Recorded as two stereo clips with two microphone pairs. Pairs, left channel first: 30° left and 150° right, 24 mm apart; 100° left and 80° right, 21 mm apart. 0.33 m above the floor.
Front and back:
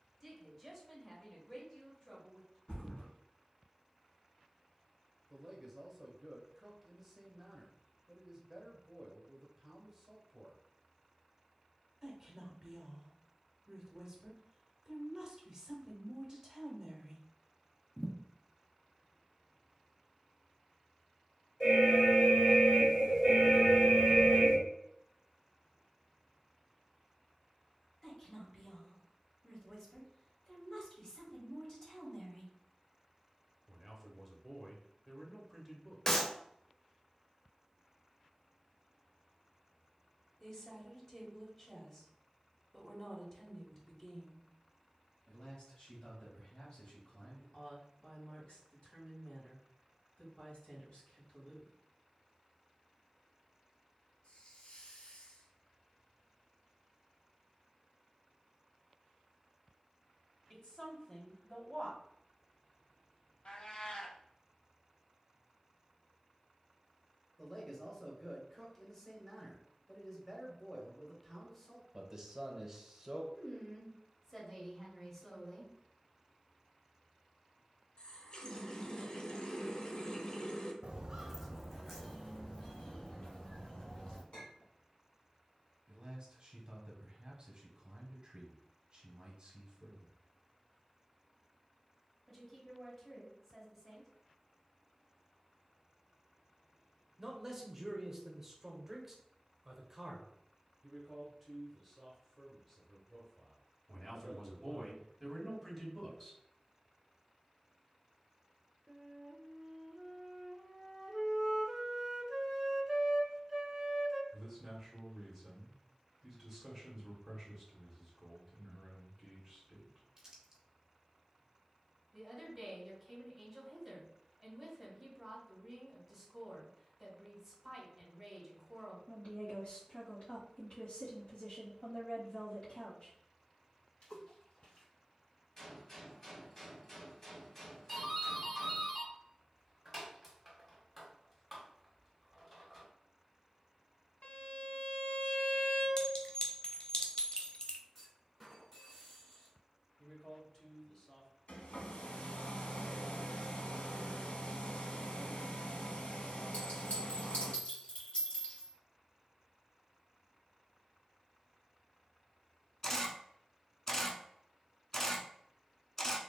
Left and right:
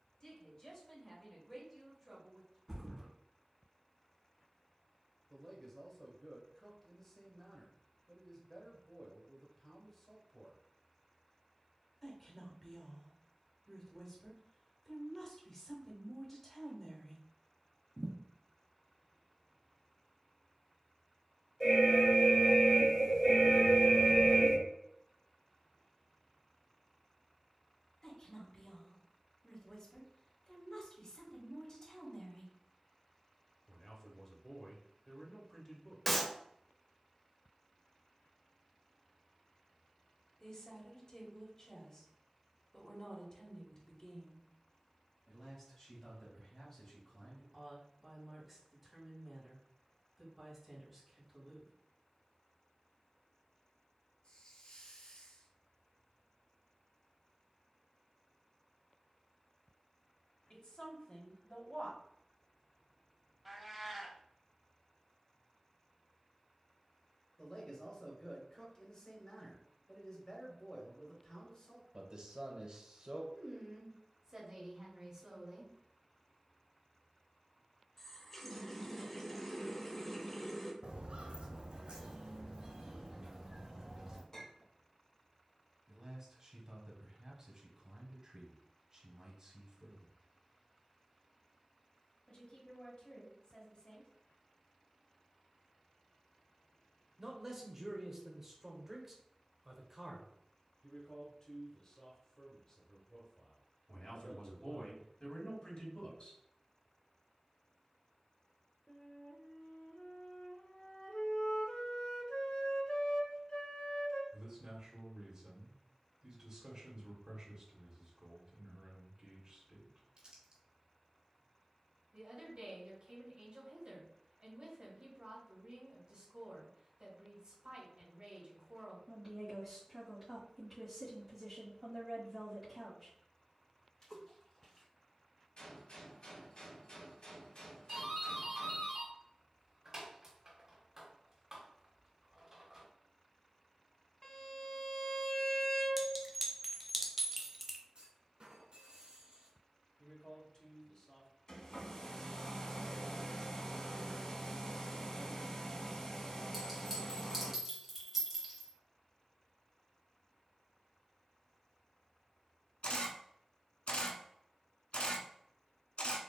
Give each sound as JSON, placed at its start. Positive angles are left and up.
{"t": 0.2, "sound": "a woman speaking", "azimuth_deg": 125, "distance_m": 1.8}
{"t": 2.7, "sound": "a thud", "azimuth_deg": 10, "distance_m": 1.5}
{"t": 5.3, "sound": "a man speaking", "azimuth_deg": 160, "distance_m": 1.0}
{"t": 12.0, "sound": "a woman speaking", "azimuth_deg": 140, "distance_m": 0.9}
{"t": 18.0, "sound": "a thud", "azimuth_deg": -35, "distance_m": 0.8}
{"t": 21.6, "sound": "an alarm", "azimuth_deg": 60, "distance_m": 1.9}
{"t": 28.0, "sound": "a woman speaking", "azimuth_deg": 75, "distance_m": 1.4}
{"t": 33.7, "sound": "a man speaking", "azimuth_deg": 105, "distance_m": 1.0}
{"t": 36.1, "sound": "a clap", "azimuth_deg": 30, "distance_m": 0.6}
{"t": 40.4, "sound": "a woman speaking", "azimuth_deg": 85, "distance_m": 1.2}
{"t": 45.3, "sound": "a man speaking", "azimuth_deg": 50, "distance_m": 1.5}
{"t": 47.5, "sound": "a woman speaking", "azimuth_deg": 5, "distance_m": 2.0}
{"t": 54.2, "sound": "a hiss", "azimuth_deg": 70, "distance_m": 0.8}
{"t": 60.5, "sound": "a woman speaking", "azimuth_deg": 80, "distance_m": 1.6}
{"t": 63.5, "sound": "a cat meowing", "azimuth_deg": 5, "distance_m": 0.8}
{"t": 67.4, "sound": "a man speaking", "azimuth_deg": 95, "distance_m": 1.4}
{"t": 71.9, "sound": "a man speaking", "azimuth_deg": -85, "distance_m": 1.1}
{"t": 73.3, "sound": "a woman speaking", "azimuth_deg": -45, "distance_m": 1.2}
{"t": 78.0, "sound": "a running tap", "azimuth_deg": 30, "distance_m": 0.6}
{"t": 80.8, "sound": "footsteps", "azimuth_deg": -115, "distance_m": 0.7}
{"t": 84.3, "sound": "a clink", "azimuth_deg": 45, "distance_m": 2.0}
{"t": 85.9, "sound": "a man speaking", "azimuth_deg": -120, "distance_m": 1.0}
{"t": 92.3, "sound": "a woman speaking", "azimuth_deg": 105, "distance_m": 1.7}
{"t": 97.2, "sound": "a man speaking", "azimuth_deg": -115, "distance_m": 0.9}
{"t": 100.8, "sound": "a man speaking", "azimuth_deg": 115, "distance_m": 0.9}
{"t": 103.9, "sound": "a man speaking", "azimuth_deg": 100, "distance_m": 1.9}
{"t": 108.9, "sound": "a flute", "azimuth_deg": 130, "distance_m": 0.7}
{"t": 114.3, "sound": "a man speaking", "azimuth_deg": -50, "distance_m": 1.4}
{"t": 120.2, "sound": "crumpling", "azimuth_deg": -90, "distance_m": 1.9}
{"t": 122.1, "sound": "a woman speaking", "azimuth_deg": -70, "distance_m": 1.5}
{"t": 129.1, "sound": "a woman speaking", "azimuth_deg": 0, "distance_m": 2.0}
{"t": 134.0, "sound": "a splash", "azimuth_deg": 40, "distance_m": 2.0}
{"t": 135.6, "sound": "a gunshot", "azimuth_deg": 90, "distance_m": 1.5}
{"t": 137.9, "sound": "a doorbell", "azimuth_deg": -50, "distance_m": 1.4}
{"t": 144.2, "sound": "a violin", "azimuth_deg": 35, "distance_m": 0.7}
{"t": 146.0, "sound": "a clink", "azimuth_deg": 0, "distance_m": 0.7}
{"t": 147.9, "sound": "a clunk", "azimuth_deg": -50, "distance_m": 1.7}
{"t": 150.0, "sound": "a man speaking", "azimuth_deg": 75, "distance_m": 1.1}
{"t": 151.5, "sound": "a hair dryer", "azimuth_deg": 45, "distance_m": 0.7}
{"t": 156.5, "sound": "a clink", "azimuth_deg": 0, "distance_m": 2.0}
{"t": 162.8, "sound": "a camera shutter", "azimuth_deg": 100, "distance_m": 0.7}